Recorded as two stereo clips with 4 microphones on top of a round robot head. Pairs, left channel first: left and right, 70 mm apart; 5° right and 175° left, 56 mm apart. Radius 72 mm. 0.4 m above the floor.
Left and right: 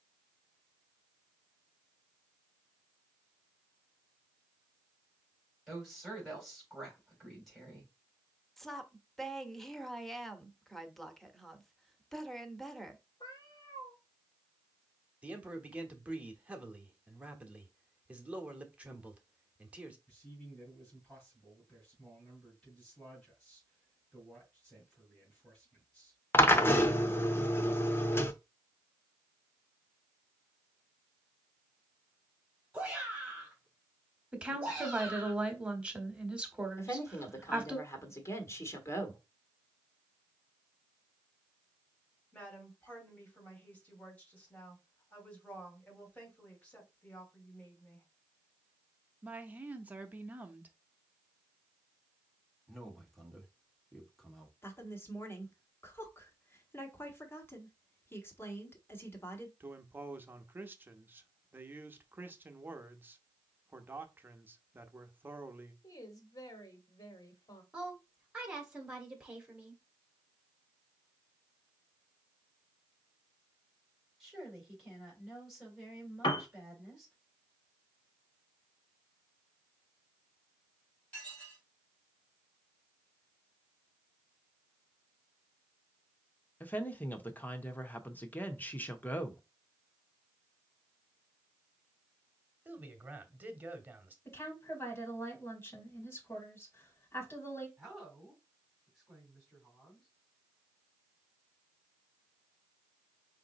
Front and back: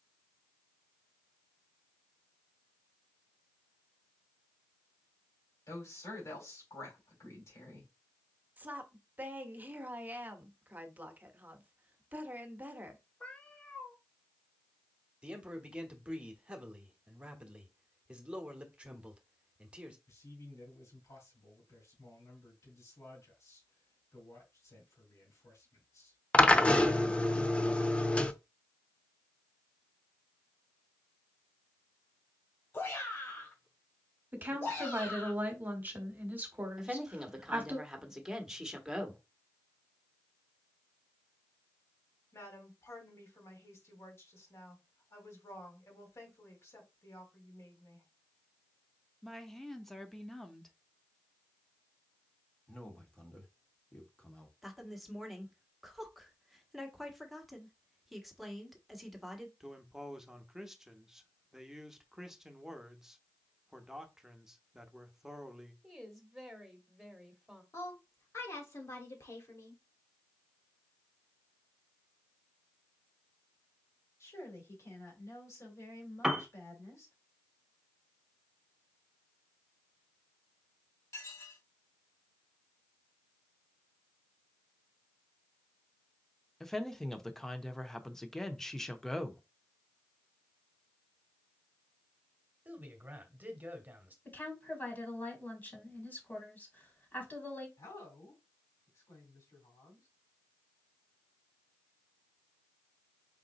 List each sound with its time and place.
5.7 s a woman speaking: straight ahead, 3.5 m
8.6 s a woman speaking: 170° left, 1.0 m
13.2 s a cat meowing: 55° left, 1.4 m
15.2 s a man speaking: 135° right, 1.2 m
20.1 s a man speaking: 5° left, 4 m
26.3 s a drill: 55° left, 0.7 m
32.7 s a shout: 25° right, 2 m
34.3 s a woman speaking: 155° right, 1.3 m
36.8 s a woman speaking: 100° left, 1.5 m
42.3 s a woman speaking: 20° left, 2.5 m
49.2 s a woman speaking: 80° right, 0.9 m
52.7 s a man speaking: 10° left, 1.5 m
54.6 s a woman speaking: 90° left, 1.5 m
59.6 s a man speaking: 110° right, 0.9 m
65.8 s a woman speaking: 90° left, 1.6 m
67.7 s a woman speaking: 15° right, 1.6 m
74.2 s a woman speaking: 5° right, 3 m
76.2 s a piano: 90° left, 1.0 m
81.1 s dishes clattering: 15° left, 2 m
86.6 s a woman speaking: 70° left, 0.8 m
92.7 s a man speaking: 145° right, 1.3 m
94.2 s a woman speaking: 45° left, 2 m
97.8 s a woman speaking: straight ahead, 3 m